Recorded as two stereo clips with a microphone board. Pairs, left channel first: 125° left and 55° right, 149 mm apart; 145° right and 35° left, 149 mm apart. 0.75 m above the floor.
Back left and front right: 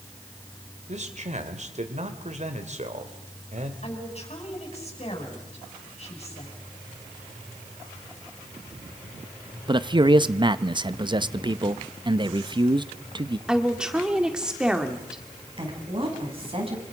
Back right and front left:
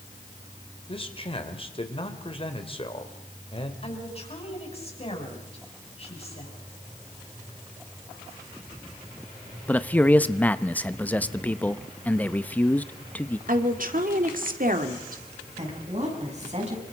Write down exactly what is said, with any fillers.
This chance did not present itself, and... I will try an experiment, she said. But a furious madness had possessed the people, and they refused to eat. I will try an experiment, and what a sentiment.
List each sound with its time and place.
0.9 s a man speaking: 95° right, 2.5 m
3.8 s a woman speaking: 170° left, 5.5 m
9.7 s a man speaking: 75° right, 0.7 m
13.5 s a woman speaking: 30° left, 2 m
15.6 s a woman speaking: 5° right, 6.5 m